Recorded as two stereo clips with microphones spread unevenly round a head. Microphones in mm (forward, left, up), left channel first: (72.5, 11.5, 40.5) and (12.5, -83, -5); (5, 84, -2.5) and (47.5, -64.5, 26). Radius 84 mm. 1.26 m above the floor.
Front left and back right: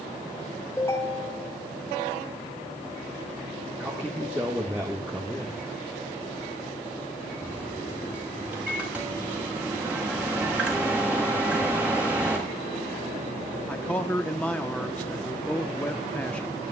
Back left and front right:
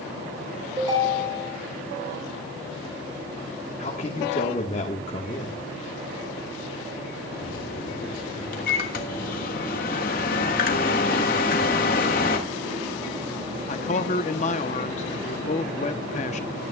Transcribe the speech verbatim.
How can you tell when that will come in? I caught her in my arms, full of wet passion.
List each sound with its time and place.
0.8 s a ringtone: 10° right, 3.5 m
3.8 s a man speaking: 155° left, 1.6 m
7.4 s a microwave: 150° left, 1.4 m
13.7 s a man speaking: 150° left, 0.9 m